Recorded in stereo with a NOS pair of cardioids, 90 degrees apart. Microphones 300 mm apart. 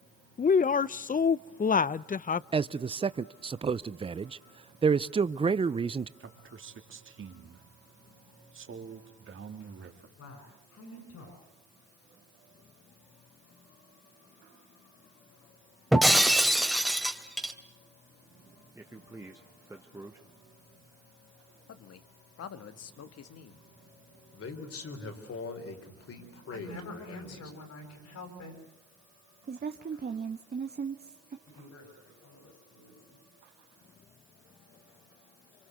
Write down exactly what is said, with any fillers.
We are so glad to have... As to the second supposed advantage, there is still greater reason to... Chapter sixteen. Sold down the river. Wow. How you talk? If you please, said Scrooge. Suddenly, Robin Hood smote his knee. They would soon have fallen a complete prey. I never answer when I can help it. His best companion's innocence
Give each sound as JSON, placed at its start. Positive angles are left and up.
{"t": 0.4, "sound": "a woman speaking", "azimuth_deg": 30, "distance_m": 0.6}
{"t": 2.5, "sound": "a man speaking", "azimuth_deg": -20, "distance_m": 0.6}
{"t": 6.2, "sound": "a man speaking", "azimuth_deg": -45, "distance_m": 3.0}
{"t": 10.2, "sound": "a man speaking", "azimuth_deg": 60, "distance_m": 7.0}
{"t": 15.9, "sound": "breaking glass", "azimuth_deg": 0, "distance_m": 2.5}
{"t": 18.8, "sound": "a man speaking", "azimuth_deg": -10, "distance_m": 1.3}
{"t": 21.7, "sound": "a man speaking", "azimuth_deg": 60, "distance_m": 1.8}
{"t": 24.3, "sound": "a man speaking", "azimuth_deg": 55, "distance_m": 4.0}
{"t": 26.5, "sound": "a woman speaking", "azimuth_deg": 70, "distance_m": 7.5}
{"t": 29.5, "sound": "a woman speaking", "azimuth_deg": -35, "distance_m": 1.2}
{"t": 31.5, "sound": "a man speaking", "azimuth_deg": 70, "distance_m": 8.5}